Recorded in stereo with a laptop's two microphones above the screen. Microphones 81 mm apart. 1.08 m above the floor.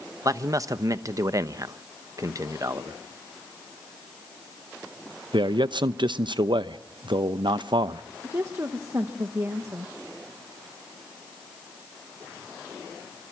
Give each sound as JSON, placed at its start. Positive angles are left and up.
{"t": 0.2, "sound": "a man speaking", "side_deg": -40, "distance_m": 0.9}
{"t": 5.3, "sound": "a man speaking", "side_deg": -70, "distance_m": 0.7}
{"t": 8.2, "sound": "a woman speaking", "side_deg": -35, "distance_m": 1.0}